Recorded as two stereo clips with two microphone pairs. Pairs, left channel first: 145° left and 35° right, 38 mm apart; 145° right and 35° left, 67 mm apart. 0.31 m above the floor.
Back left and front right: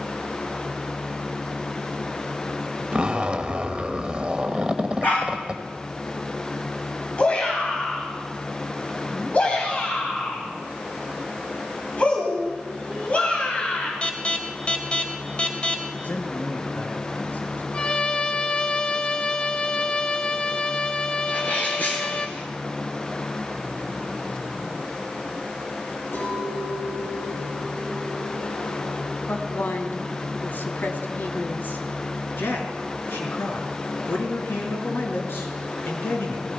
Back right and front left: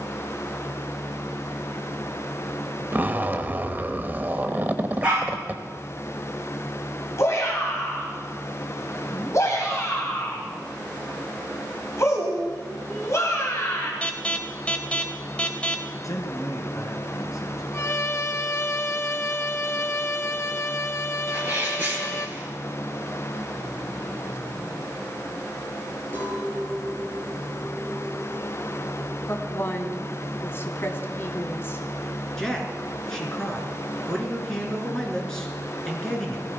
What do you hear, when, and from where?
2.9 s a zipper: 5° left, 1.1 m
5.0 s a dog barking: 110° left, 8.5 m
7.2 s a shout: 170° right, 2.5 m
14.0 s an alarm: 160° left, 2.0 m
16.0 s a man speaking: 175° right, 4 m
17.7 s a violin: 170° right, 0.6 m
21.3 s a sneeze: 100° left, 5.5 m
26.1 s a clink: 155° left, 4 m
29.3 s a woman speaking: 165° left, 2.0 m
32.4 s a man speaking: 135° left, 3.5 m